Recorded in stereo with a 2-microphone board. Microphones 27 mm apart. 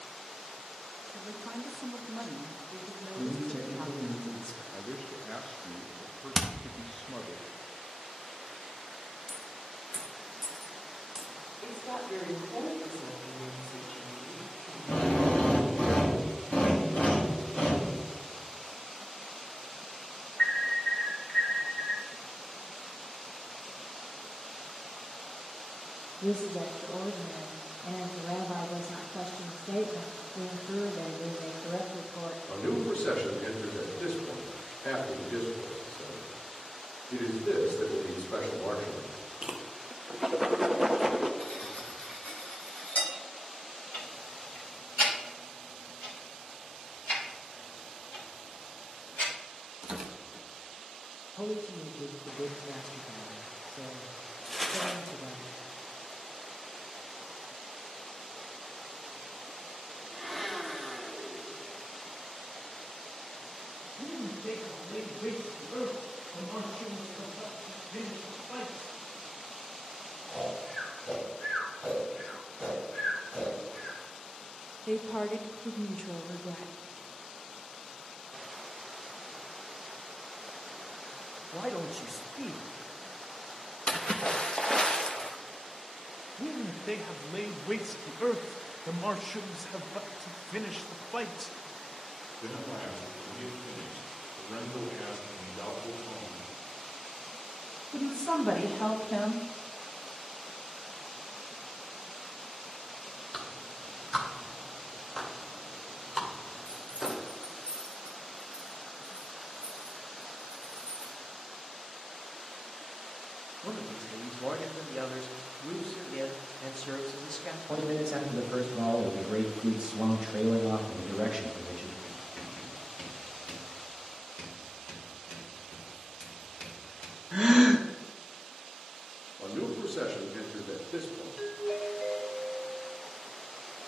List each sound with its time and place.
1.1 s a woman speaking: 20° right (ahead or behind), 0.9 m
3.2 s a man speaking: 30° left (ahead or behind), 1.3 m
4.7 s a man speaking: 5° left (ahead or behind), 0.8 m
6.3 s hammering: 5° right (ahead or behind), 0.8 m
9.3 s a dropped coin: centre (ahead or behind), 1.7 m
11.6 s a woman speaking: 55° left (ahead or behind), 2.5 m
14.9 s a drill: 65° left (ahead or behind), 1.5 m
20.4 s an alarm: 45° left (ahead or behind), 1.5 m
26.2 s a woman speaking: 35° left (ahead or behind), 0.7 m
32.5 s a man speaking: 70° left (ahead or behind), 2.5 m
39.4 s a whoosh: 35° right (ahead or behind), 0.7 m
41.4 s cutlery clinking: 90° left, 3 m
43.9 s ticking: 70° left (ahead or behind), 2 m
49.8 s tearing paper: 25° right (ahead or behind), 0.9 m
51.4 s a man speaking: 25° left (ahead or behind), 0.7 m
54.5 s crumpling: 15° left (ahead or behind), 0.9 m
60.1 s a blender: 10° left (ahead or behind), 1.7 m
64.0 s a man speaking: 45° left (ahead or behind), 3.5 m
70.3 s snoring: 75° left (ahead or behind), 3 m
74.9 s a woman speaking: 35° left (ahead or behind), 0.7 m
81.5 s a man speaking: 5° left (ahead or behind), 0.7 m
83.9 s a splash: 40° left (ahead or behind), 0.8 m
86.4 s a man speaking: 10° left (ahead or behind), 0.5 m
92.4 s a man speaking: 50° left (ahead or behind), 2 m
97.9 s a woman speaking: 30° left (ahead or behind), 0.9 m
103.3 s a clap: 5° left (ahead or behind), 1.9 m
106.7 s keys jangling: 45° left (ahead or behind), 2 m
113.6 s a man speaking: 25° left (ahead or behind), 1.0 m
117.7 s a man speaking: 30° right (ahead or behind), 1.5 m
122.0 s writing: 40° left (ahead or behind), 2 m
127.3 s a gasp: 25° right (ahead or behind), 1.0 m
129.4 s a man speaking: 5° right (ahead or behind), 1.5 m
131.4 s a doorbell: 10° right (ahead or behind), 1.1 m